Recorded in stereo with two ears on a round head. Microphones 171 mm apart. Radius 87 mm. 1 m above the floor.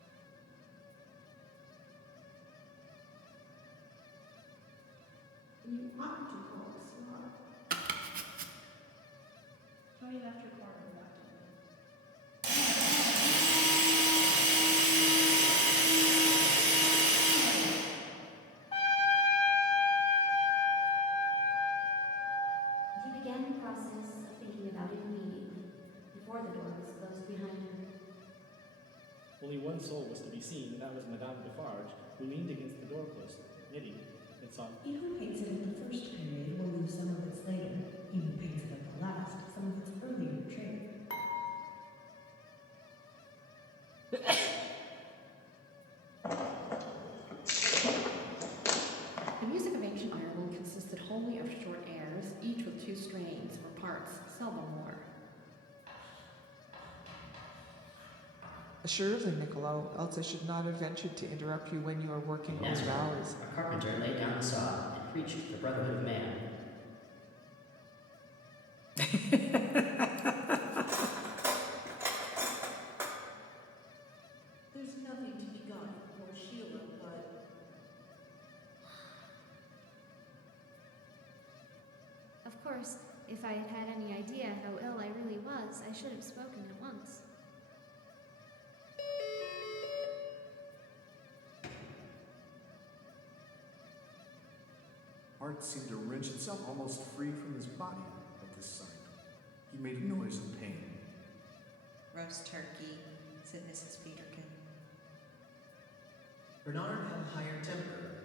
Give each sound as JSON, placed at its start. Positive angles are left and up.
{"t": 5.6, "sound": "a woman speaking", "side_deg": -35, "distance_m": 3.5}
{"t": 7.7, "sound": "chopping", "side_deg": -45, "distance_m": 0.6}
{"t": 9.9, "sound": "a woman speaking", "side_deg": -45, "distance_m": 1.3}
{"t": 12.4, "sound": "a drill", "side_deg": -55, "distance_m": 2.5}
{"t": 18.7, "sound": "a trumpet", "side_deg": 30, "distance_m": 1.3}
{"t": 22.9, "sound": "a woman speaking", "side_deg": -5, "distance_m": 4.0}
{"t": 29.4, "sound": "a man speaking", "side_deg": -30, "distance_m": 0.9}
{"t": 34.8, "sound": "a woman speaking", "side_deg": 30, "distance_m": 4.5}
{"t": 41.1, "sound": "dishes clattering", "side_deg": 70, "distance_m": 1.6}
{"t": 44.1, "sound": "a sneeze", "side_deg": -10, "distance_m": 0.7}
{"t": 46.2, "sound": "a splash", "side_deg": 15, "distance_m": 0.9}
{"t": 49.4, "sound": "a woman speaking", "side_deg": -50, "distance_m": 1.1}
{"t": 55.9, "sound": "writing", "side_deg": -40, "distance_m": 4.5}
{"t": 58.8, "sound": "a woman speaking", "side_deg": -20, "distance_m": 0.5}
{"t": 62.5, "sound": "a man speaking", "side_deg": 40, "distance_m": 2.5}
{"t": 69.0, "sound": "a giggle", "side_deg": 10, "distance_m": 0.6}
{"t": 70.8, "sound": "cutlery clinking", "side_deg": -15, "distance_m": 1.0}
{"t": 74.7, "sound": "a woman speaking", "side_deg": 15, "distance_m": 2.5}
{"t": 78.8, "sound": "whispering", "side_deg": -85, "distance_m": 3.5}
{"t": 82.5, "sound": "a woman speaking", "side_deg": -50, "distance_m": 0.6}
{"t": 89.0, "sound": "a doorbell", "side_deg": 45, "distance_m": 0.8}
{"t": 91.6, "sound": "a drawer", "side_deg": 75, "distance_m": 2.5}
{"t": 95.4, "sound": "a man speaking", "side_deg": -10, "distance_m": 1.2}
{"t": 102.1, "sound": "a woman speaking", "side_deg": -50, "distance_m": 1.2}
{"t": 106.7, "sound": "a man speaking", "side_deg": 15, "distance_m": 2.5}